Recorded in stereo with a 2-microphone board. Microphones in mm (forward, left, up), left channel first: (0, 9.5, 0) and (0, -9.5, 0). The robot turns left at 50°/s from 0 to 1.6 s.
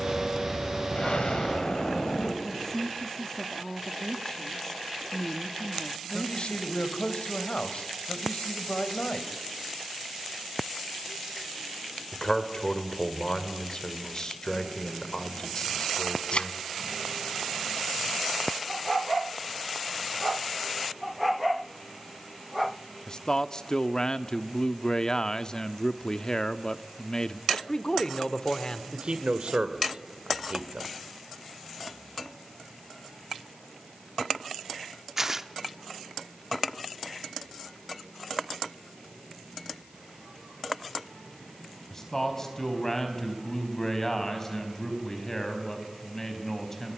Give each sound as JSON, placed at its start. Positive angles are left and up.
{"t": 0.9, "sound": "an explosion", "azimuth_deg": 105, "distance_m": 3.5}
{"t": 2.4, "sound": "a woman speaking", "side_deg": 25, "distance_m": 1.2}
{"t": 6.1, "sound": "a man speaking", "side_deg": 70, "distance_m": 2.5}
{"t": 12.1, "sound": "a man speaking", "side_deg": 35, "distance_m": 2.5}
{"t": 16.3, "sound": "a thud", "side_deg": 70, "distance_m": 1.2}
{"t": 23.1, "sound": "a man speaking", "side_deg": 40, "distance_m": 0.9}
{"t": 27.5, "sound": "a man speaking", "side_deg": 40, "distance_m": 1.4}
{"t": 28.9, "sound": "a man speaking", "side_deg": -60, "distance_m": 1.7}
{"t": 35.2, "sound": "tearing paper", "side_deg": -20, "distance_m": 0.7}
{"t": 41.9, "sound": "a man speaking", "side_deg": 25, "distance_m": 4.5}